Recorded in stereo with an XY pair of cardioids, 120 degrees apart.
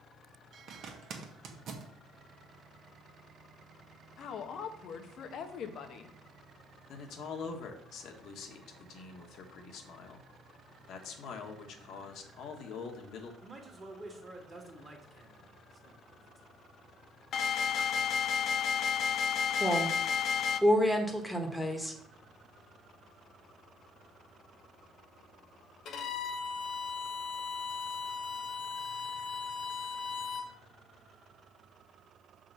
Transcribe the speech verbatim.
How awkward for everybody. Then it's all over, said Lucy to the dean with her pretty smile. That smile which caused all the old and middle... You might as well wish for a dozen light candles. One. Oriental canapes.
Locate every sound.
0.7 s a zipper: 60° right, 1.4 m
4.2 s a woman speaking: 55° left, 1.0 m
6.9 s a man speaking: 65° left, 1.4 m
13.4 s a man speaking: 25° right, 1.8 m
17.3 s an alarm: 55° left, 0.5 m
19.6 s a woman speaking: 5° left, 1.4 m
25.9 s a violin: 60° left, 1.5 m